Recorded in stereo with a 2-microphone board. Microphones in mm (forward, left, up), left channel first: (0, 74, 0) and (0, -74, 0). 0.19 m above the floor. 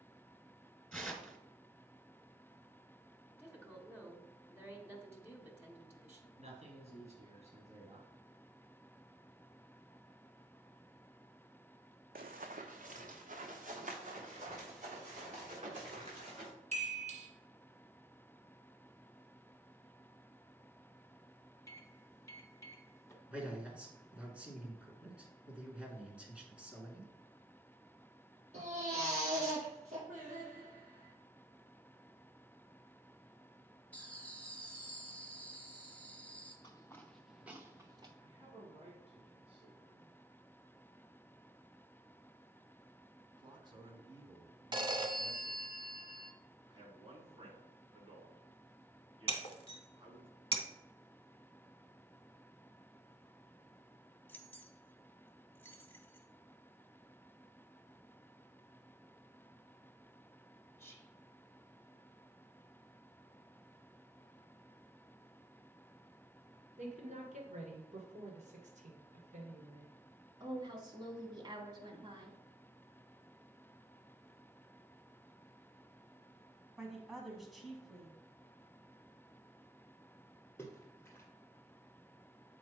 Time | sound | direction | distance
0.9 | tearing paper | 10° left (ahead or behind) | 1.2 m
3.3 | a woman speaking | 15° right (ahead or behind) | 1.1 m
6.4 | a man speaking | 50° right (ahead or behind) | 1.9 m
12.2 | running footsteps | 85° right | 0.8 m
16.7 | a chime | 50° right (ahead or behind) | 2 m
21.7 | a microwave | 20° left (ahead or behind) | 0.8 m
23.3 | a man speaking | 10° right (ahead or behind) | 2 m
28.5 | a baby crying | 50° right (ahead or behind) | 3.5 m
30.1 | singing | 60° right (ahead or behind) | 3 m
33.9 | laughter | 10° left (ahead or behind) | 1.4 m
36.6 | footsteps | 25° left (ahead or behind) | 0.9 m
38.2 | a man speaking | 45° right (ahead or behind) | 1.7 m
43.4 | a man speaking | 30° right (ahead or behind) | 1.3 m
44.7 | a phone ringing | 30° right (ahead or behind) | 0.7 m
46.7 | a man speaking | 35° right (ahead or behind) | 2 m
49.3 | breaking glass | 40° left (ahead or behind) | 0.8 m
54.3 | keys jangling | 15° left (ahead or behind) | 0.7 m
60.8 | whispering | 15° left (ahead or behind) | 1.0 m
66.8 | a woman speaking | 55° right (ahead or behind) | 2 m
70.4 | a woman speaking | 30° right (ahead or behind) | 1.8 m
76.8 | a woman speaking | centre (ahead or behind) | 1.1 m
80.6 | a splash | 15° left (ahead or behind) | 1.8 m